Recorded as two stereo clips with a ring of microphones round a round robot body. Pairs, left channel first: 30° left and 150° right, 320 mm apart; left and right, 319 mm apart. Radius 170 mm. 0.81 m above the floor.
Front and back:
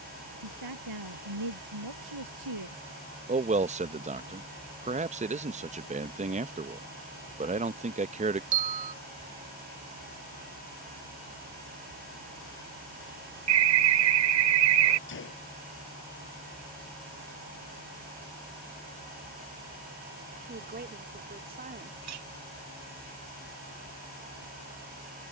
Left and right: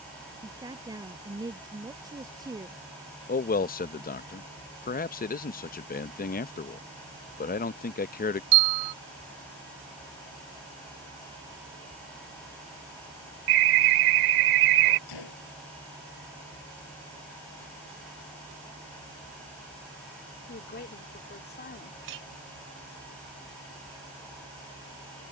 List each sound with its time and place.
0.4 s a woman speaking: 170° right
3.3 s a man speaking: 145° left
8.5 s a bell: 90° right
13.5 s an alarm: 110° right
15.1 s a gunshot: 85° left
20.5 s a woman speaking: 150° left
22.0 s a clink: 115° right